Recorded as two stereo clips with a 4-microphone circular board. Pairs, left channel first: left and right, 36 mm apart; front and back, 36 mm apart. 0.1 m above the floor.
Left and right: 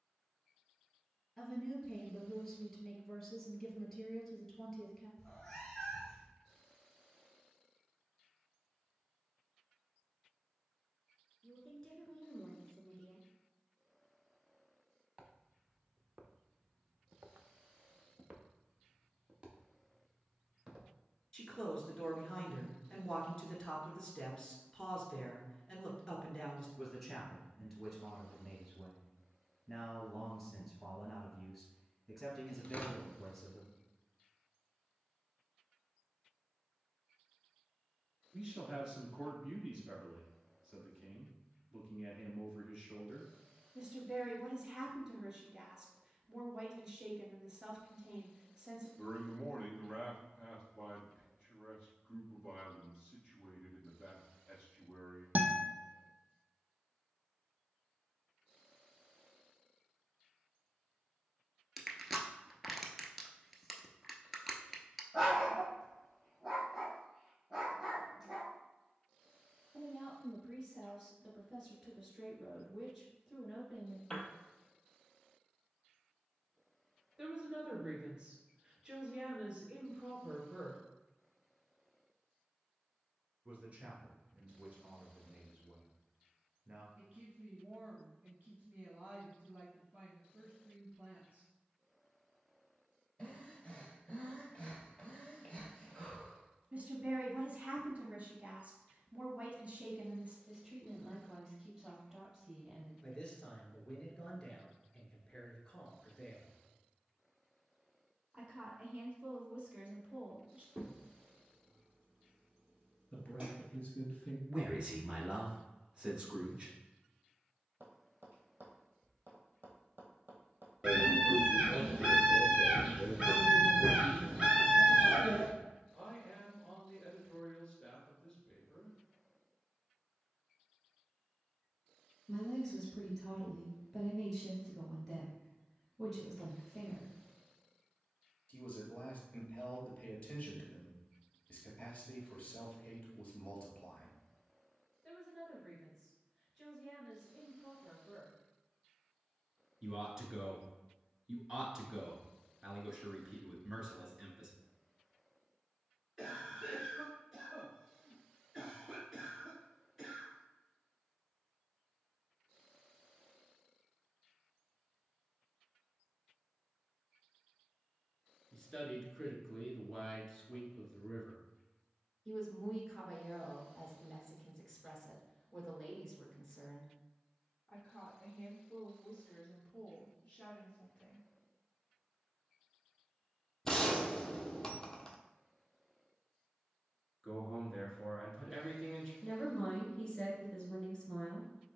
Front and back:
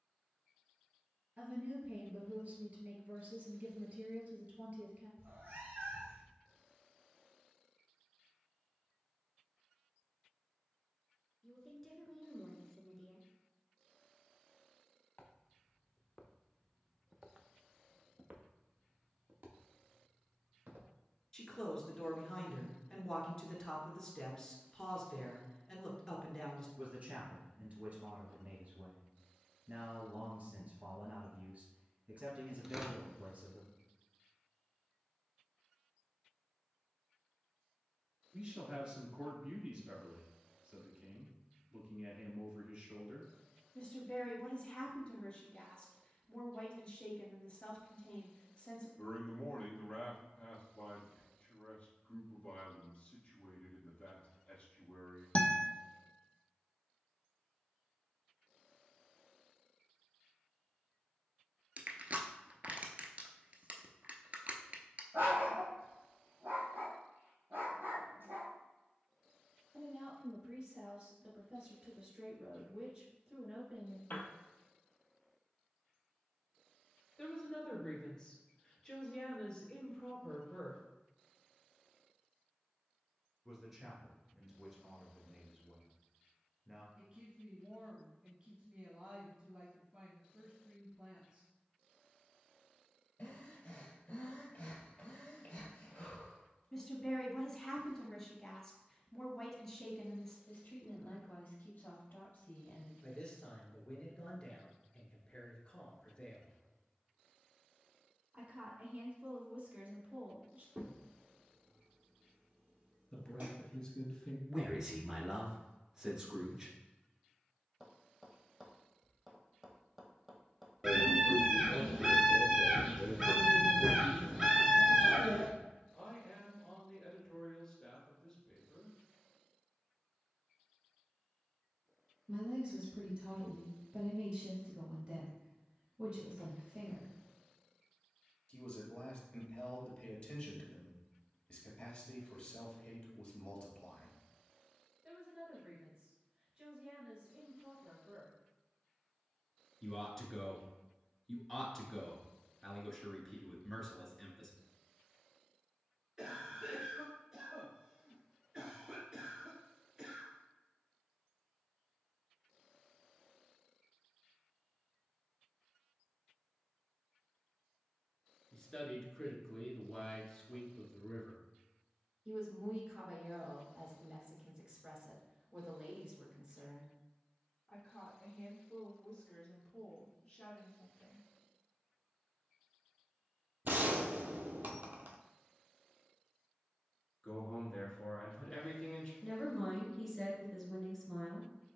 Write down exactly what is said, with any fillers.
Of a new pain behooves me to make verses and give material to the twentieth count. You will think differently in the morning, said Medea. She closed the door behind her, and walking to the top of the steps, paused there, and looked up and down the street. It was the chapel into which Otter had made his way, now long since fallen out of use, excepting as a burial place of the... "We shall have some court beauties, Beverly," said the king, looking at him over his shoulder. "Mister Barry, what has happened to her?" she gasped, more white and shaken than the self-contained sense of... During the morning, the raft passed by the picturesque group of islands situated in the vast estuary. Coming out from the priest's house, the professor took a straight road, which, through an opening in... There was another grievance, Josiana's improper birth. It was the chapel into which Otter had made his way. Now it keeps me warm and keeps me alive until I can find the first green plants. "Mister Barry, what has happened to her?" she gasped, more white and shaken than this... This treatment likewise keeps off dropsy and... By this time the wind had gone down and comparative calm prevailed. I caught a handful of whiskers and pulled. The breath of his good fingers. "Where is he, my love?" said Scrooge. "I am on the editorial staff of this paper." My legs was pretty toddly, but I made shift to go on deck, which it was like a fair. He was at last compelled to pay attention to them. His capacity for self-hate was multiplying. There was another grievance, Josiana's improper birth. "You ought to go. You ought to go," Alyosha repeated with merciless emphasis. He studied critically the wide sweep of the river. He was muy caballero, as the Mexicans express it, where the ladies were concerned. I caught a handful of whiskers and pulled, shouting something. "Go home, therefore, and put everything in..." "Never mind," he said with his winning smile.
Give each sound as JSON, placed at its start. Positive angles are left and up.
{"t": 1.4, "sound": "a woman speaking", "azimuth_deg": 170, "distance_m": 1.7}
{"t": 5.2, "sound": "a cat meowing", "azimuth_deg": 170, "distance_m": 1.0}
{"t": 11.4, "sound": "a woman speaking", "azimuth_deg": 70, "distance_m": 1.1}
{"t": 15.2, "sound": "footsteps", "azimuth_deg": -35, "distance_m": 1.2}
{"t": 21.3, "sound": "a man speaking", "azimuth_deg": 45, "distance_m": 1.2}
{"t": 26.8, "sound": "a man speaking", "azimuth_deg": 180, "distance_m": 1.8}
{"t": 32.6, "sound": "tearing paper", "azimuth_deg": 110, "distance_m": 0.6}
{"t": 38.3, "sound": "a man speaking", "azimuth_deg": -140, "distance_m": 1.6}
{"t": 43.8, "sound": "a woman speaking", "azimuth_deg": -20, "distance_m": 1.3}
{"t": 49.0, "sound": "a man speaking", "azimuth_deg": 5, "distance_m": 1.4}
{"t": 55.4, "sound": "a guitar", "azimuth_deg": -50, "distance_m": 0.5}
{"t": 61.8, "sound": "crushing", "azimuth_deg": 180, "distance_m": 0.6}
{"t": 65.1, "sound": "a dog barking", "azimuth_deg": -175, "distance_m": 1.7}
{"t": 69.7, "sound": "a woman speaking", "azimuth_deg": -160, "distance_m": 1.8}
{"t": 74.1, "sound": "a piano", "azimuth_deg": 15, "distance_m": 0.9}
{"t": 77.2, "sound": "a woman speaking", "azimuth_deg": -40, "distance_m": 1.7}
{"t": 83.5, "sound": "a man speaking", "azimuth_deg": -95, "distance_m": 1.3}
{"t": 87.0, "sound": "a woman speaking", "azimuth_deg": -115, "distance_m": 1.8}
{"t": 93.2, "sound": "breathing", "azimuth_deg": 25, "distance_m": 2.0}
{"t": 96.7, "sound": "a woman speaking", "azimuth_deg": -70, "distance_m": 1.4}
{"t": 100.5, "sound": "a woman speaking", "azimuth_deg": 0, "distance_m": 2.0}
{"t": 103.0, "sound": "a man speaking", "azimuth_deg": 30, "distance_m": 1.3}
{"t": 108.3, "sound": "a woman speaking", "azimuth_deg": -140, "distance_m": 2.0}
{"t": 110.8, "sound": "a crack", "azimuth_deg": -145, "distance_m": 1.9}
{"t": 113.1, "sound": "a man speaking", "azimuth_deg": 60, "distance_m": 1.8}
{"t": 114.5, "sound": "a man speaking", "azimuth_deg": -120, "distance_m": 1.5}
{"t": 117.8, "sound": "tapping", "azimuth_deg": -95, "distance_m": 1.1}
{"t": 120.8, "sound": "a scream", "azimuth_deg": -110, "distance_m": 1.5}
{"t": 125.9, "sound": "a man speaking", "azimuth_deg": 40, "distance_m": 1.8}
{"t": 132.3, "sound": "a woman speaking", "azimuth_deg": 170, "distance_m": 1.5}
{"t": 138.5, "sound": "a man speaking", "azimuth_deg": 40, "distance_m": 1.7}
{"t": 145.0, "sound": "a woman speaking", "azimuth_deg": 175, "distance_m": 1.6}
{"t": 149.8, "sound": "a man speaking", "azimuth_deg": -55, "distance_m": 1.2}
{"t": 156.2, "sound": "a cough", "azimuth_deg": -165, "distance_m": 1.6}
{"t": 168.5, "sound": "a man speaking", "azimuth_deg": 25, "distance_m": 1.1}
{"t": 172.2, "sound": "a woman speaking", "azimuth_deg": 175, "distance_m": 1.6}
{"t": 177.7, "sound": "a woman speaking", "azimuth_deg": 30, "distance_m": 1.4}
{"t": 183.7, "sound": "a gunshot", "azimuth_deg": 160, "distance_m": 0.6}
{"t": 187.2, "sound": "a man speaking", "azimuth_deg": 10, "distance_m": 1.4}
{"t": 189.2, "sound": "a woman speaking", "azimuth_deg": 90, "distance_m": 1.6}